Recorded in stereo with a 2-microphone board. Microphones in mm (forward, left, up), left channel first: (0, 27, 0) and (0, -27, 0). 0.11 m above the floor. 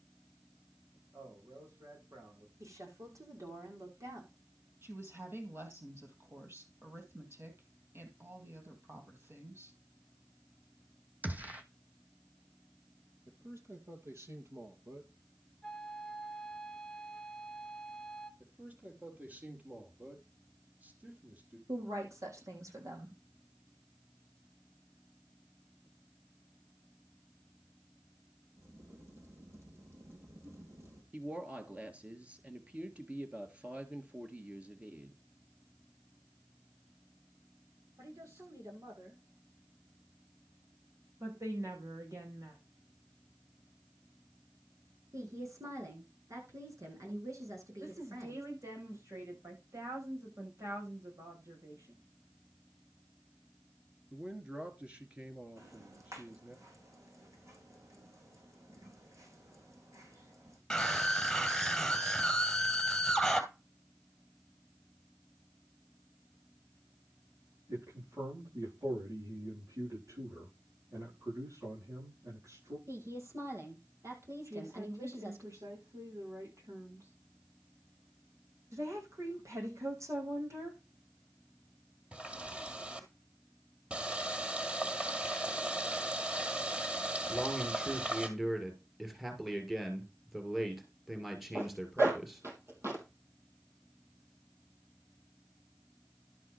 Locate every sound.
1.1 s a man speaking: 75° right (ahead or behind), 5.5 m
2.6 s a woman speaking: 75° right (ahead or behind), 5 m
4.8 s a woman speaking: 50° right (ahead or behind), 3 m
11.2 s a gunshot: 30° right (ahead or behind), 0.9 m
13.3 s a man speaking: 55° right (ahead or behind), 2.5 m
15.6 s a flute: centre (ahead or behind), 1.5 m
18.4 s a man speaking: 30° right (ahead or behind), 3 m
21.7 s a woman speaking: 75° right (ahead or behind), 5 m
28.6 s a crack: 60° right (ahead or behind), 3 m
31.1 s a woman speaking: 20° right (ahead or behind), 1.7 m
38.0 s a man speaking: 75° right (ahead or behind), 8 m
41.2 s a woman speaking: 80° right, 6 m
45.1 s a woman speaking: 70° right (ahead or behind), 7 m
47.8 s a woman speaking: 70° right (ahead or behind), 7.5 m
54.1 s a man speaking: 20° right (ahead or behind), 1.6 m
55.6 s ticking: 75° right (ahead or behind), 3.5 m
60.7 s a scream: 5° left (ahead or behind), 2.5 m
67.7 s a man speaking: 80° right, 8.5 m
72.9 s a woman speaking: 65° right (ahead or behind), 4 m
74.5 s a woman speaking: 80° right, 8.5 m
78.7 s a woman speaking: 65° right (ahead or behind), 4.5 m
82.1 s a running tap: 20° right (ahead or behind), 2 m
87.3 s a man speaking: 5° right (ahead or behind), 2 m
91.5 s a zipper: 55° right (ahead or behind), 3.5 m